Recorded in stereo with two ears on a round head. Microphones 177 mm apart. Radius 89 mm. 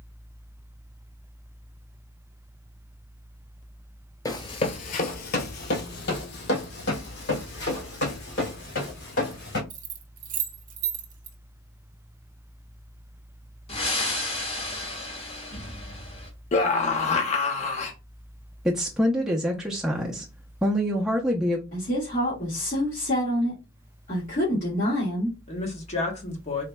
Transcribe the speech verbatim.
It's splendid as exercise, only you'll hardly be able... As his heart was so set on it, I couldn't deny him. And Missus Jackson's boy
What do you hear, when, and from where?
4.2 s running footsteps: 20° left (ahead or behind), 0.7 m; by 9.6 s 55° left (ahead or behind), 3 m
9.7 s keys jangling: 40° right (ahead or behind), 0.7 m
13.7 s breathing: 30° left (ahead or behind), 1.1 m
16.5 s a scream: 35° left (ahead or behind), 0.7 m
18.6 s a woman speaking: 5° right (ahead or behind), 0.5 m
21.7 s a woman speaking: 40° left (ahead or behind), 1.7 m
25.5 s a woman speaking: 35° left (ahead or behind), 1.1 m